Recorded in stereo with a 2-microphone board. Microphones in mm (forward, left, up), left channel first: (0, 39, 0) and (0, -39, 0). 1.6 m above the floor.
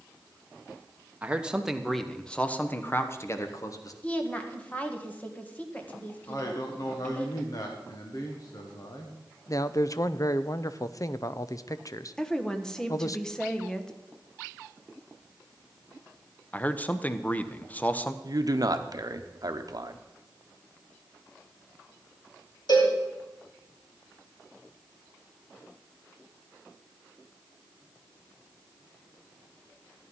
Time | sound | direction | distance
1.2 | a man speaking | 20° right (ahead or behind) | 1.1 m
4.0 | a woman speaking | 20° left (ahead or behind) | 1.7 m
6.3 | a man speaking | 55° left (ahead or behind) | 1.6 m
9.5 | a man speaking | 45° left (ahead or behind) | 0.5 m
12.2 | a woman speaking | 10° left (ahead or behind) | 1.0 m
16.5 | a man speaking | 20° left (ahead or behind) | 0.8 m
18.2 | a man speaking | 55° right (ahead or behind) | 1.0 m
22.7 | a cowbell | 65° left (ahead or behind) | 4.5 m